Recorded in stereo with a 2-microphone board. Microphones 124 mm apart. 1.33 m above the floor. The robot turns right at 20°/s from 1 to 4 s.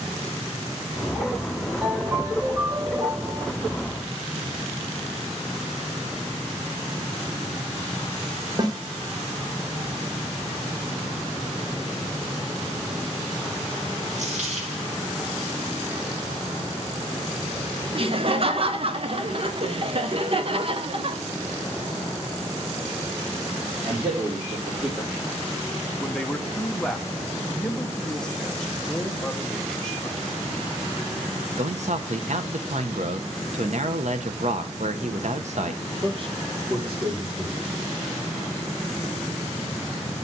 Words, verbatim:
When they were through laughing, Nimbleheels danced full of age. Going softly out of the pine grove to a narrow ledge of rock where he was out of sight. First, what's going to do?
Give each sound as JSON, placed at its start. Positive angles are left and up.
{"t": 1.8, "sound": "a ringtone", "azimuth_deg": -175, "distance_m": 3.5}
{"t": 8.6, "sound": "a snare drum", "side_deg": -35, "distance_m": 1.2}
{"t": 14.1, "sound": "a dropped coin", "side_deg": -65, "distance_m": 4.0}
{"t": 17.9, "sound": "laughter", "side_deg": -50, "distance_m": 1.1}
{"t": 23.8, "sound": "a man speaking", "side_deg": -30, "distance_m": 3.0}
{"t": 26.0, "sound": "a man speaking", "side_deg": 5, "distance_m": 1.1}
{"t": 31.6, "sound": "a man speaking", "side_deg": -70, "distance_m": 0.9}
{"t": 36.0, "sound": "a man speaking", "side_deg": -45, "distance_m": 1.9}